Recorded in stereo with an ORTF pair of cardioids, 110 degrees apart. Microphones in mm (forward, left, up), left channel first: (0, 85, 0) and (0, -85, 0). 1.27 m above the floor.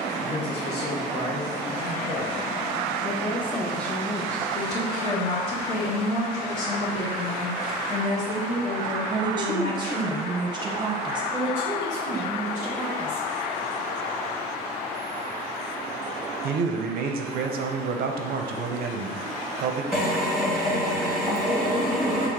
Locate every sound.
0.2 s a man speaking: 40° left, 0.9 m
3.0 s a woman speaking: 10° left, 1.0 m
4.5 s a woman speaking: 55° left, 1.6 m
9.1 s a woman speaking: 25° right, 0.8 m
11.3 s a woman speaking: 15° right, 0.8 m
16.4 s a man speaking: 65° right, 0.6 m
19.9 s a drill: straight ahead, 1.7 m